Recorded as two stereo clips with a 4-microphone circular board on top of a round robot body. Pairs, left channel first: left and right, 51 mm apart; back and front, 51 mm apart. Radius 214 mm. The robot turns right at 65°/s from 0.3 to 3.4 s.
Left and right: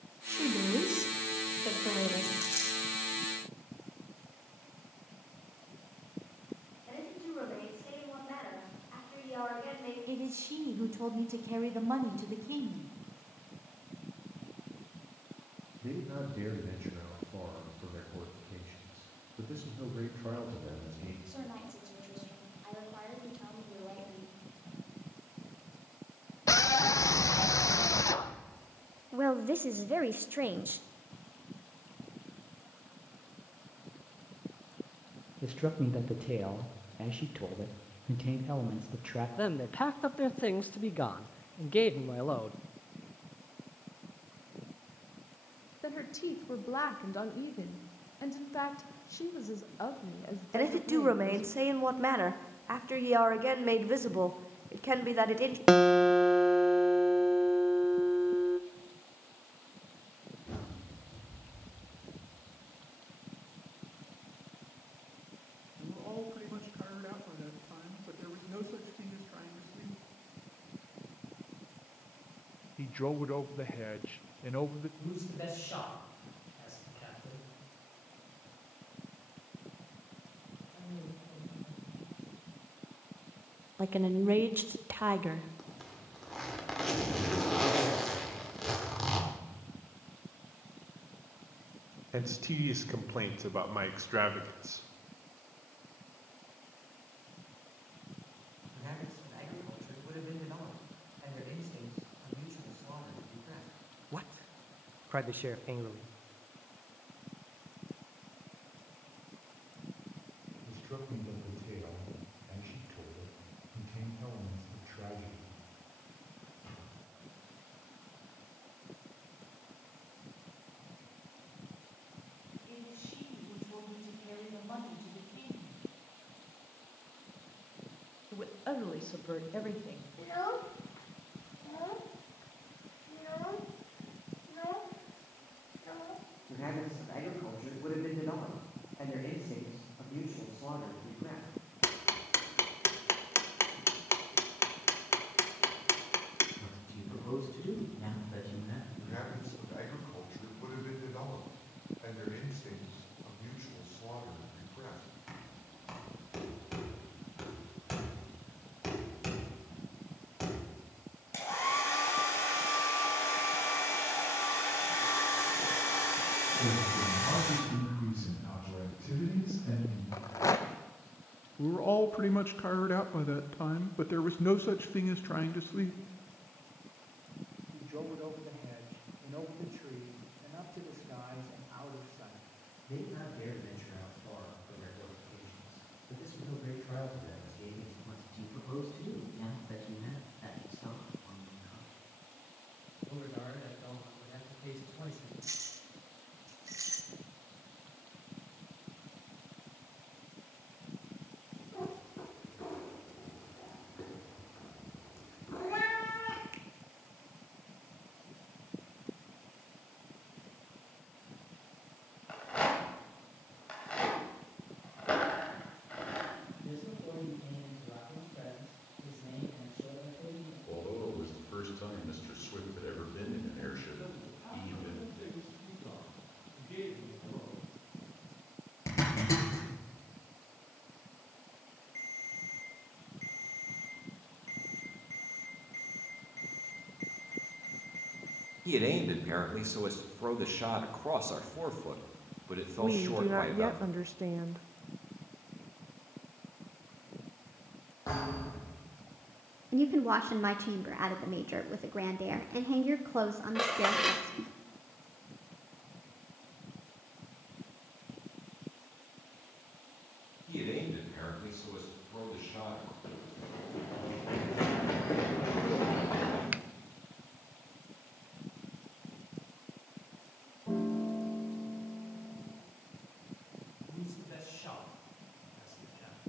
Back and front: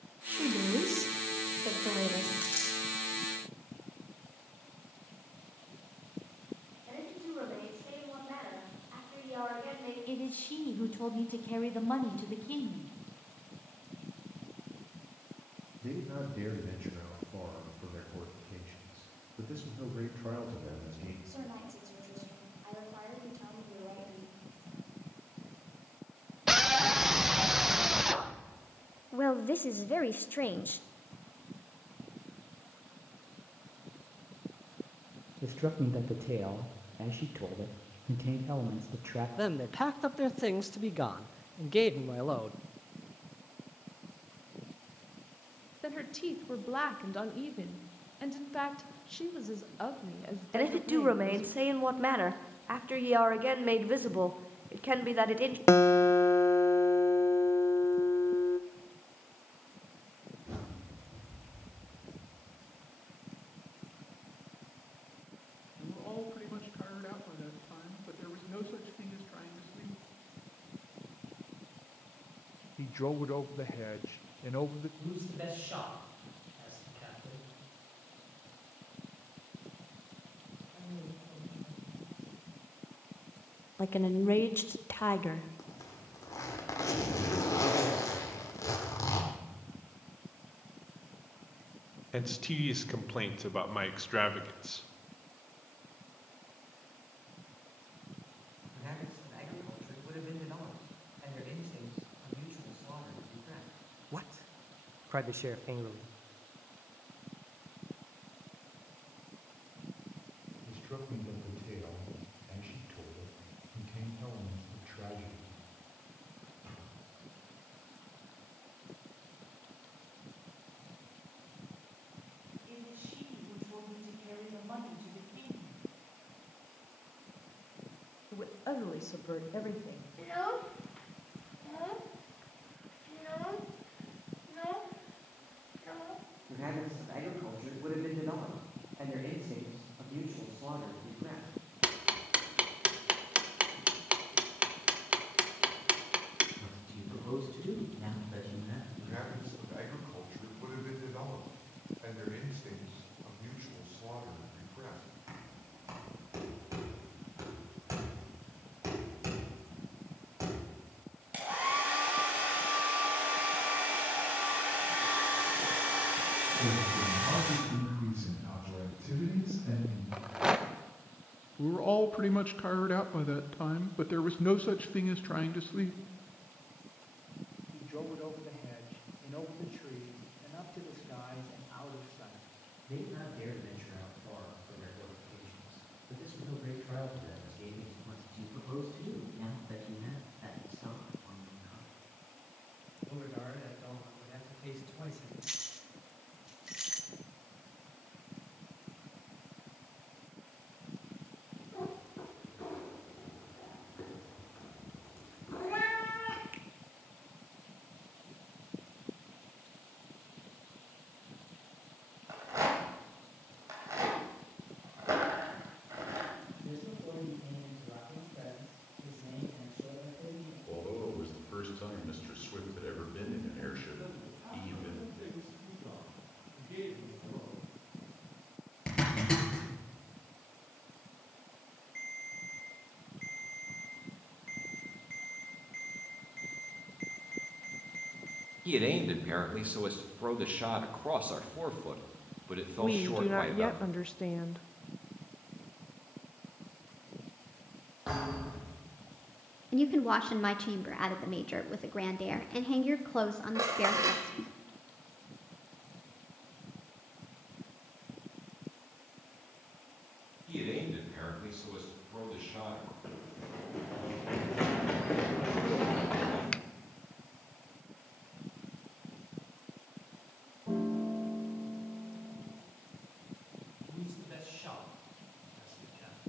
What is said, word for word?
Shooters, said Philetus. And if the two remain, stay in one manner. After ye are again made... It is she who told me to carry the money to the king. They did not dare to venture out far from their fortifications, but this is no great trial to them as he... Sir Knight, said Sir Tristram, I require you tell me your right reason. Well, this is very strange. It struck me that the tale, as she told it, contained elements that tracked... Then they packed up their things to be gone, and gave me my load. That her teeth were black and uneven, and in fact she was as ugly as... And if it do remain, say in what manner, after ye are again made visible, it can be that it... In He drove it over the hedge and over the... Who's the best shot? Asked the captain. Like an enraged tiger. And tedious complaints about my extravagance. Their habits of agriculture would have been developed, and their instincts of mutual slaughter repressed. What? Cried the sheriff angrily. It struck me that the tale, as she told it, contained elements of tragedy. It is she who told me to carry the money to the king. It would utterly subvert everything. No. No. No. No. No. Their habits of agriculture would have been developed, and their instincts of mutual slaughter repressed. What do you propose to do, now that you have... Their habits of agriculture would have been developed, and their instincts of mutual slaughter repressed. There has been a marked increase in outdoor activities and in... We were all pretty much tired out by that time, but there was no such thing as trying to sleep. He drove it over the hedge, and over the trees, and up to the skies, and out of sight. They did not dare to venture out far from their fortifications, but this was no great trial to them as gaining... What do you propose to do, now that you have that star on your eye? Beauregard at dawn would have to face twice again. Just before he came into Rockland's presence, his name and a short activity... Although it was the first time Mister Swift had ever been in an airship, he even... things to be gone. He gave me my load. He had aimed apparently so as to throw the shot across our forefoot, but it fell we short by about... We do not yet understand. And you can wash in my chamber, added the major with a grand air, and hang your clothes on the staircase. He had aimed apparently so as to throw the shot across. Who's the best shot? Asked the captain.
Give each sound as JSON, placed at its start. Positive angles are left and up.
{"t": 0.2, "sound": "a woman speaking", "azimuth_deg": -55, "distance_m": 1.6}
{"t": 2.4, "sound": "a dropped coin", "azimuth_deg": 120, "distance_m": 2.5}
{"t": 6.9, "sound": "a woman speaking", "azimuth_deg": 35, "distance_m": 7.5}
{"t": 10.1, "sound": "a man speaking", "azimuth_deg": -125, "distance_m": 1.8}
{"t": 15.8, "sound": "a man speaking", "azimuth_deg": -45, "distance_m": 1.9}
{"t": 21.2, "sound": "a woman speaking", "azimuth_deg": -15, "distance_m": 3.5}
{"t": 26.5, "sound": "a scream", "azimuth_deg": 80, "distance_m": 0.7}
{"t": 29.1, "sound": "a woman speaking", "azimuth_deg": -135, "distance_m": 0.7}
{"t": 35.4, "sound": "a man speaking", "azimuth_deg": -20, "distance_m": 1.2}
{"t": 39.4, "sound": "a man speaking", "azimuth_deg": 95, "distance_m": 0.7}
{"t": 45.8, "sound": "a woman speaking", "azimuth_deg": 100, "distance_m": 1.1}
{"t": 50.5, "sound": "a woman speaking", "azimuth_deg": -55, "distance_m": 1.0}
{"t": 55.7, "sound": "a guitar", "azimuth_deg": -165, "distance_m": 0.8}
{"t": 60.5, "sound": "a bird", "azimuth_deg": 30, "distance_m": 8.5}
{"t": 65.8, "sound": "a man speaking", "azimuth_deg": -120, "distance_m": 1.9}
{"t": 72.8, "sound": "a man speaking", "azimuth_deg": 155, "distance_m": 0.5}
{"t": 75.0, "sound": "a man speaking", "azimuth_deg": 60, "distance_m": 5.5}
{"t": 80.7, "sound": "a woman speaking", "azimuth_deg": 90, "distance_m": 6.5}
{"t": 83.8, "sound": "a woman speaking", "azimuth_deg": -135, "distance_m": 0.8}
{"t": 85.6, "sound": "a zipper", "azimuth_deg": 175, "distance_m": 1.4}
{"t": 92.1, "sound": "a man speaking", "azimuth_deg": -100, "distance_m": 1.4}
{"t": 98.7, "sound": "a man speaking", "azimuth_deg": -60, "distance_m": 5.0}
{"t": 104.1, "sound": "a man speaking", "azimuth_deg": -35, "distance_m": 0.7}
{"t": 110.7, "sound": "a man speaking", "azimuth_deg": -65, "distance_m": 4.0}
{"t": 116.4, "sound": "a microwave", "azimuth_deg": 40, "distance_m": 7.0}
{"t": 122.7, "sound": "a man speaking", "azimuth_deg": 50, "distance_m": 4.0}
{"t": 128.3, "sound": "a woman speaking", "azimuth_deg": 160, "distance_m": 1.6}
{"t": 130.2, "sound": "a child speaking", "azimuth_deg": 105, "distance_m": 1.1}
{"t": 136.5, "sound": "a man speaking", "azimuth_deg": 50, "distance_m": 2.5}
{"t": 141.8, "sound": "ticking", "azimuth_deg": 60, "distance_m": 1.2}
{"t": 146.6, "sound": "a man speaking", "azimuth_deg": 50, "distance_m": 9.5}
{"t": 149.0, "sound": "a man speaking", "azimuth_deg": 55, "distance_m": 6.5}
{"t": 155.3, "sound": "knocking", "azimuth_deg": 5, "distance_m": 5.0}
{"t": 161.3, "sound": "a hair dryer", "azimuth_deg": 60, "distance_m": 3.5}
{"t": 166.6, "sound": "a man speaking", "azimuth_deg": 30, "distance_m": 9.0}
{"t": 170.1, "sound": "a rattle", "azimuth_deg": 75, "distance_m": 0.6}
{"t": 171.6, "sound": "a man speaking", "azimuth_deg": 120, "distance_m": 1.0}
{"t": 177.7, "sound": "a man speaking", "azimuth_deg": -105, "distance_m": 2.5}
{"t": 182.9, "sound": "a man speaking", "azimuth_deg": 60, "distance_m": 4.0}
{"t": 188.0, "sound": "a man speaking", "azimuth_deg": 45, "distance_m": 8.5}
{"t": 193.1, "sound": "a man speaking", "azimuth_deg": 90, "distance_m": 6.5}
{"t": 195.4, "sound": "keys jangling", "azimuth_deg": -80, "distance_m": 1.1}
{"t": 201.7, "sound": "a cat meowing", "azimuth_deg": 130, "distance_m": 2.0}
{"t": 206.5, "sound": "a finger snap", "azimuth_deg": -55, "distance_m": 1.1}
{"t": 212.3, "sound": "a rattle", "azimuth_deg": 20, "distance_m": 2.5}
{"t": 216.6, "sound": "a man speaking", "azimuth_deg": 45, "distance_m": 6.5}
{"t": 220.7, "sound": "a man speaking", "azimuth_deg": 115, "distance_m": 4.0}
{"t": 223.9, "sound": "a man speaking", "azimuth_deg": 30, "distance_m": 9.0}
{"t": 228.9, "sound": "a zipper", "azimuth_deg": 105, "distance_m": 4.5}
{"t": 231.9, "sound": "a ringtone", "azimuth_deg": 100, "distance_m": 3.0}
{"t": 238.7, "sound": "a man speaking", "azimuth_deg": -60, "distance_m": 2.0}
{"t": 242.8, "sound": "a woman speaking", "azimuth_deg": -110, "distance_m": 0.5}
{"t": 248.1, "sound": "a thud", "azimuth_deg": 70, "distance_m": 10.0}
{"t": 249.7, "sound": "a woman speaking", "azimuth_deg": -105, "distance_m": 1.0}
{"t": 253.6, "sound": "dishes clattering", "azimuth_deg": -5, "distance_m": 0.7}
{"t": 260.5, "sound": "a man speaking", "azimuth_deg": 65, "distance_m": 10.0}
{"t": 263.0, "sound": "running footsteps", "azimuth_deg": 85, "distance_m": 3.0}
{"t": 266.5, "sound": "a finger snap", "azimuth_deg": -120, "distance_m": 0.7}
{"t": 270.7, "sound": "a piano", "azimuth_deg": 35, "distance_m": 0.7}
{"t": 273.9, "sound": "a man speaking", "azimuth_deg": 65, "distance_m": 7.0}